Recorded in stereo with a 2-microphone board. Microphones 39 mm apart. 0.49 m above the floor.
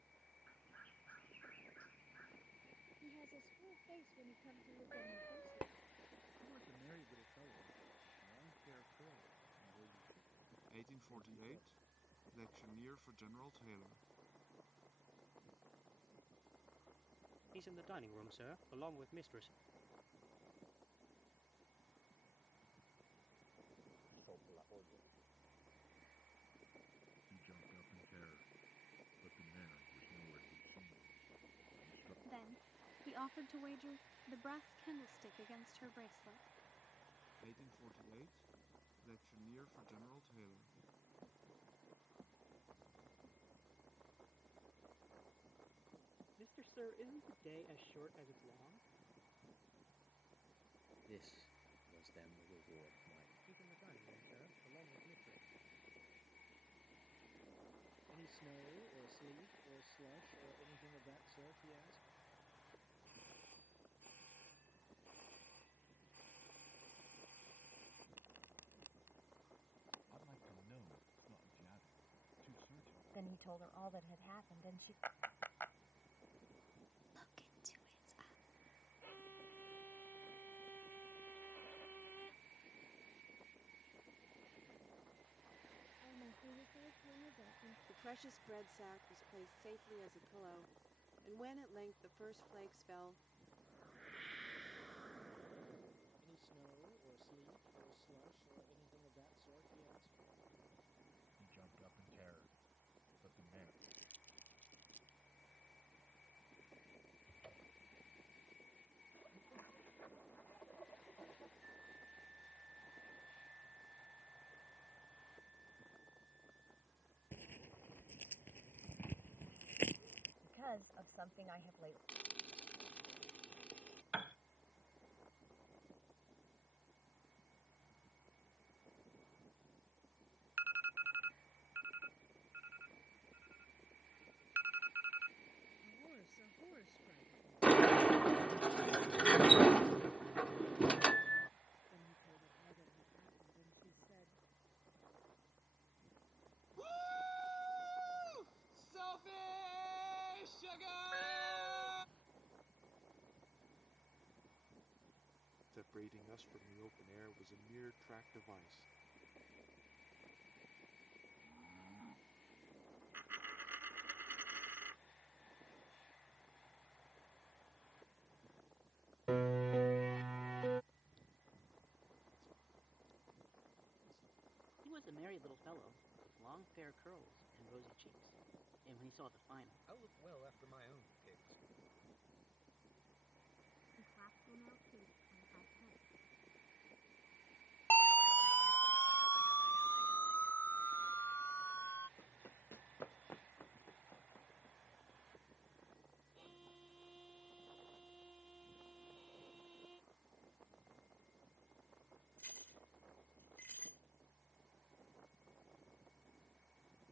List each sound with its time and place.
0.5 s a bird: 45° left (ahead or behind)
3.0 s a woman speaking: 30° left (ahead or behind)
4.6 s a cat meowing: 70° left (ahead or behind)
6.4 s a man speaking: 75° left (ahead or behind)
10.7 s a man speaking: 15° right (ahead or behind)
17.5 s a man speaking: 5° right (ahead or behind)
24.1 s a man speaking: 45° left (ahead or behind)
27.3 s a man speaking: 70° left (ahead or behind)
32.2 s a woman speaking: 20° right (ahead or behind)
37.4 s a man speaking: 10° left (ahead or behind)
41.2 s footsteps: 60° right (ahead or behind); by 46.3 s 85° right
46.4 s a man speaking: 40° left (ahead or behind)
51.1 s a man speaking: 10° left (ahead or behind)
53.5 s a man speaking: 80° left
58.1 s a man speaking: 30° left (ahead or behind)
63.0 s a doorbell: 40° left (ahead or behind)
68.2 s a crack: 70° right (ahead or behind)
70.1 s a man speaking: 40° left (ahead or behind)
73.1 s a woman speaking: 60° left (ahead or behind)
75.0 s a clap: 75° left (ahead or behind)
77.2 s whispering: 15° left (ahead or behind)
79.0 s a violin: 45° left (ahead or behind)
86.0 s a woman speaking: 75° left (ahead or behind)
87.9 s a woman speaking: 10° right (ahead or behind)
93.6 s a whoosh: 15° left (ahead or behind)
96.2 s a man speaking: 15° right (ahead or behind)
101.4 s a man speaking: 45° right (ahead or behind)
103.8 s crumpling: 50° left (ahead or behind)
107.3 s a cupboard door: 30° left (ahead or behind)
109.1 s dishes clattering: 60° left (ahead or behind)
111.6 s a flute: 25° right (ahead or behind)
117.3 s tearing paper: 70° left (ahead or behind)
120.4 s a woman speaking: 65° right (ahead or behind)
122.1 s frying: 35° left (ahead or behind)
124.1 s a piano: 40° right (ahead or behind)
130.6 s an alarm: 80° right
135.8 s a woman speaking: 15° left (ahead or behind)
137.6 s a sliding door: 30° left (ahead or behind)
141.9 s a woman speaking: 85° left
146.8 s a shout: 20° right (ahead or behind)
151.1 s a cat meowing: 30° left (ahead or behind)
155.7 s a man speaking: 5° right (ahead or behind)
161.3 s snoring: 40° right (ahead or behind)
163.1 s a dropped coin: 70° right (ahead or behind)
169.3 s a piano: 20° right (ahead or behind)
170.9 s chewing: 20° left (ahead or behind)
174.8 s a man speaking: 35° right (ahead or behind)
179.9 s a man speaking: 40° left (ahead or behind)
184.0 s a woman speaking: 75° left (ahead or behind)
187.9 s a siren: 55° left (ahead or behind)
192.2 s running footsteps: 70° left (ahead or behind); by 195.2 s 60° left (ahead or behind)
196.3 s a violin: 20° right (ahead or behind)
202.4 s keys jangling: 45° left (ahead or behind)